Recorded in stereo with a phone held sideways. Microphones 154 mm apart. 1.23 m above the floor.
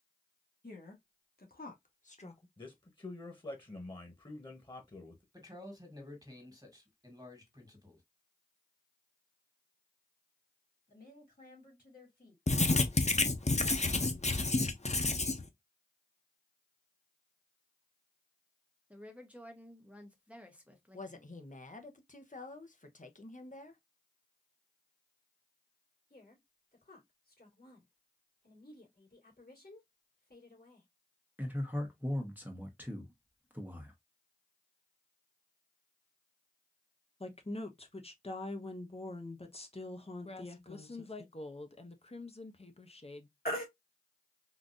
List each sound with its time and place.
0.6 s a woman speaking: 80° left, 1.5 m; by 2.5 s 35° left (ahead or behind), 0.9 m
2.6 s a man speaking: 30° left (ahead or behind), 0.8 m
5.3 s a man speaking: 25° right (ahead or behind), 1.7 m
10.9 s a woman speaking: 70° left (ahead or behind), 2.5 m
12.5 s writing: 45° left (ahead or behind), 0.5 m
18.9 s a woman speaking: 10° right (ahead or behind), 0.9 m
20.9 s a woman speaking: 55° left (ahead or behind), 0.7 m
26.1 s a woman speaking: 80° left, 2 m
31.4 s a man speaking: 10° right (ahead or behind), 1.0 m
37.2 s a woman speaking: 40° left (ahead or behind), 0.8 m
40.2 s a woman speaking: 40° left (ahead or behind), 0.6 m
43.5 s a baby crying: 75° left (ahead or behind), 1.8 m